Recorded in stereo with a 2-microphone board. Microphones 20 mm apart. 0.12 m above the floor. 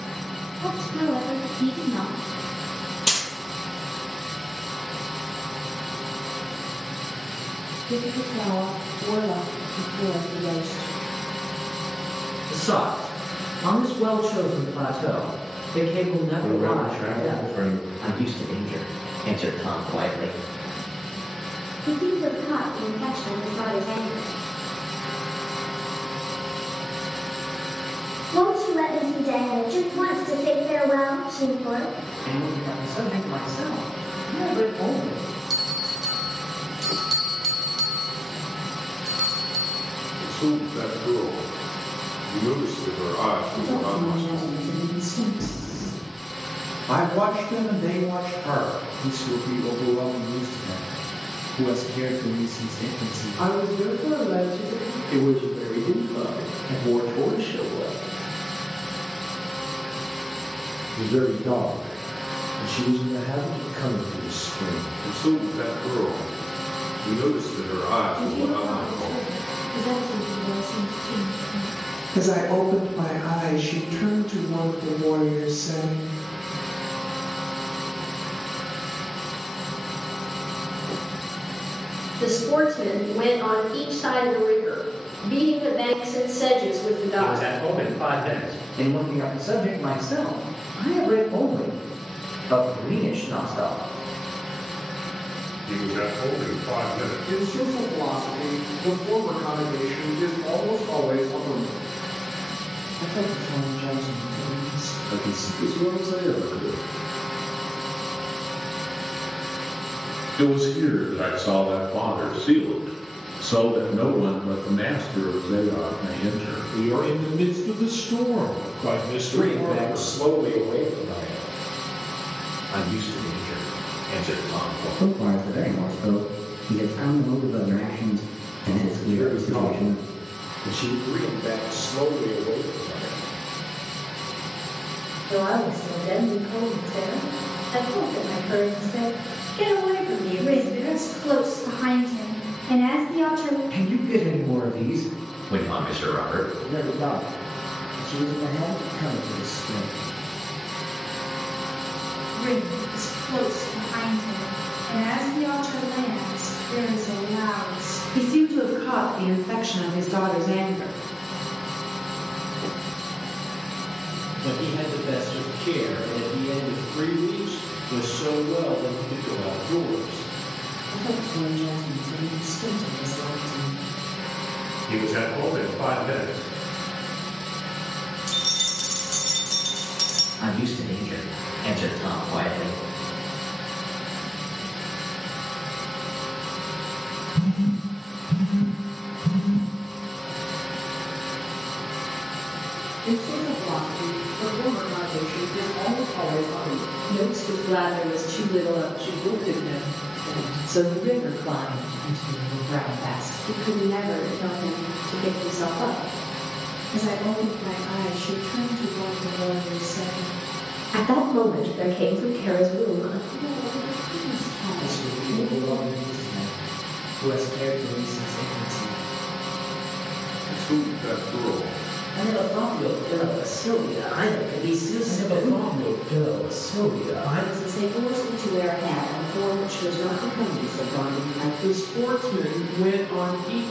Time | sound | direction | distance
0.6 | a woman speaking | 5° left (ahead or behind) | 1.2 m
3.1 | a dropped coin | 25° right (ahead or behind) | 0.8 m
7.9 | a woman speaking | 15° left (ahead or behind) | 2.0 m
12.5 | a man speaking | 10° right (ahead or behind) | 1.5 m
16.4 | a man speaking | 25° left (ahead or behind) | 1.2 m
18.0 | a man speaking | 15° right (ahead or behind) | 1.6 m
21.9 | a woman speaking | 5° right (ahead or behind) | 1.6 m
28.3 | a woman speaking | 5° right (ahead or behind) | 1.2 m
32.2 | a man speaking | 15° left (ahead or behind) | 1.8 m
35.5 | a bell | 45° right (ahead or behind) | 0.9 m
40.2 | a man speaking | 25° left (ahead or behind) | 1.3 m
43.5 | a woman speaking | 45° right (ahead or behind) | 1.8 m
45.4 | crumpling | 60° right (ahead or behind) | 0.8 m
46.9 | a man speaking | 5° right (ahead or behind) | 1.3 m
49.0 | a man speaking | 35° left (ahead or behind) | 1.6 m
53.4 | a woman speaking | 10° left (ahead or behind) | 1.2 m
55.1 | a man speaking | 10° left (ahead or behind) | 1.9 m
61.0 | a man speaking | 35° right (ahead or behind) | 1.5 m
65.0 | a man speaking | 20° left (ahead or behind) | 1.2 m
68.2 | a woman speaking | 15° left (ahead or behind) | 1.1 m
72.2 | a woman speaking | 10° right (ahead or behind) | 1.4 m
82.2 | a woman speaking | 25° left (ahead or behind) | 1.1 m
87.2 | a man speaking | 20° right (ahead or behind) | 1.4 m
88.8 | a man speaking | 10° right (ahead or behind) | 1.1 m
95.7 | a man speaking | 20° left (ahead or behind) | 1.2 m
97.3 | a man speaking | 15° left (ahead or behind) | 1.6 m
103.0 | a woman speaking | 40° right (ahead or behind) | 1.3 m
105.1 | a man speaking | 10° left (ahead or behind) | 1.3 m
110.4 | a man speaking | 10° left (ahead or behind) | 1.2 m
116.7 | a man speaking | 15° left (ahead or behind) | 2.0 m
119.3 | a man speaking | 10° left (ahead or behind) | 1.3 m
122.7 | a man speaking | 40° right (ahead or behind) | 1.4 m
125.0 | a man speaking | centre (ahead or behind) | 1.1 m
129.0 | a man speaking | 25° right (ahead or behind) | 1.7 m
131.0 | a man speaking | 35° right (ahead or behind) | 1.9 m
135.3 | a woman speaking | 35° left (ahead or behind) | 1.4 m
140.4 | a woman speaking | 5° left (ahead or behind) | 1.5 m
143.7 | a man speaking | 20° left (ahead or behind) | 1.2 m
146.6 | a man speaking | 35° right (ahead or behind) | 1.9 m
152.3 | a woman speaking | centre (ahead or behind) | 1.7 m
158.2 | a woman speaking | 20° left (ahead or behind) | 1.0 m
164.4 | a man speaking | 5° left (ahead or behind) | 1.5 m
170.9 | a woman speaking | 25° right (ahead or behind) | 1.5 m
174.9 | a man speaking | 20° left (ahead or behind) | 1.3 m
178.3 | keys jangling | 5° right (ahead or behind) | 0.7 m
180.4 | a man speaking | 10° left (ahead or behind) | 2.0 m
187.3 | a phone buzzing | 10° left (ahead or behind) | 1.9 m
193.0 | a man speaking | 40° left (ahead or behind) | 1.5 m
197.1 | a woman speaking | 20° left (ahead or behind) | 1.1 m
199.0 | a woman speaking | 20° left (ahead or behind) | 1.3 m
200.7 | a woman speaking | 5° right (ahead or behind) | 1.7 m
203.5 | a woman speaking | 20° right (ahead or behind) | 1.1 m
206.9 | a woman speaking | 30° left (ahead or behind) | 1.7 m
210.9 | a woman speaking | 15° right (ahead or behind) | 1.3 m
213.3 | a woman speaking | 40° right (ahead or behind) | 1.9 m
214.8 | a man speaking | 5° right (ahead or behind) | 1.1 m
220.5 | a man speaking | 10° right (ahead or behind) | 1.7 m
222.2 | a man speaking | 5° left (ahead or behind) | 1.4 m
225.1 | a man speaking | 40° left (ahead or behind) | 1.6 m
227.5 | a woman speaking | 15° right (ahead or behind) | 1.8 m
231.6 | a woman speaking | 25° left (ahead or behind) | 1.7 m